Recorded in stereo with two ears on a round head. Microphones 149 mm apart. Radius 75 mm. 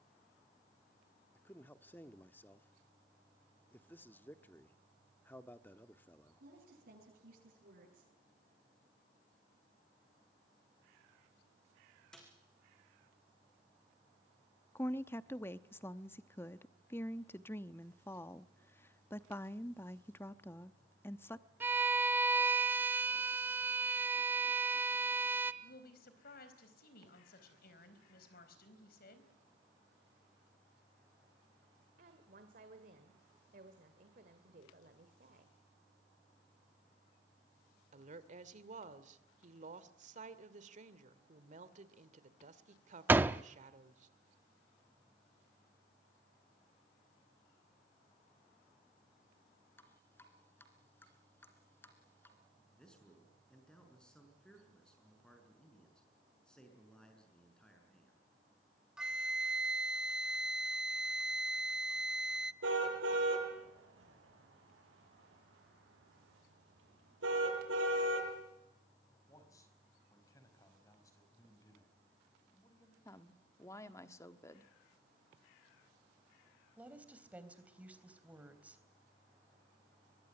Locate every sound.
1.4 s a man speaking: 10° left (ahead or behind), 1.2 m
6.4 s a woman speaking: 65° right (ahead or behind), 9.5 m
12.1 s a snare drum: 5° left (ahead or behind), 7.5 m
14.8 s a woman speaking: 15° left (ahead or behind), 0.8 m
21.6 s a violin: 15° right (ahead or behind), 0.8 m
25.6 s a woman speaking: 65° left (ahead or behind), 4 m
32.0 s a woman speaking: 50° right (ahead or behind), 2 m
37.9 s a woman speaking: 50° right (ahead or behind), 2 m
43.1 s a door slam: 10° right (ahead or behind), 0.6 m
49.8 s dripping: 15° left (ahead or behind), 2.5 m
52.7 s a man speaking: 5° left (ahead or behind), 6 m
59.0 s a flute: 5° right (ahead or behind), 0.6 m
62.6 s a car horn: 85° right, 6.5 m
69.3 s a man speaking: 20° left (ahead or behind), 4.5 m
73.0 s a woman speaking: 20° left (ahead or behind), 1.4 m
76.8 s a woman speaking: 10° right (ahead or behind), 3.5 m